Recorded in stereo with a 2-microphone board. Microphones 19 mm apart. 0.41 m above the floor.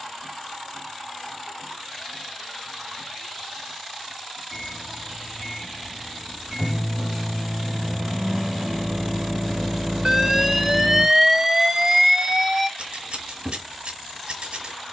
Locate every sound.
4.5 s a microwave: 35° right (ahead or behind), 3 m
10.1 s an alarm: 15° right (ahead or behind), 1.5 m
12.8 s scissors: 65° right (ahead or behind), 4 m